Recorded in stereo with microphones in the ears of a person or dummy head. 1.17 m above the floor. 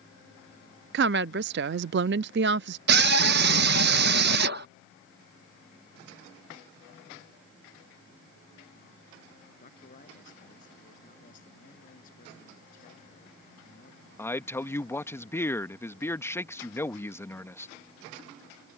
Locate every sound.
0.9 s a woman speaking: 50° right (ahead or behind)
2.9 s a scream: 60° right (ahead or behind)
9.6 s a man speaking: 45° left (ahead or behind)
14.2 s a man speaking: 10° left (ahead or behind)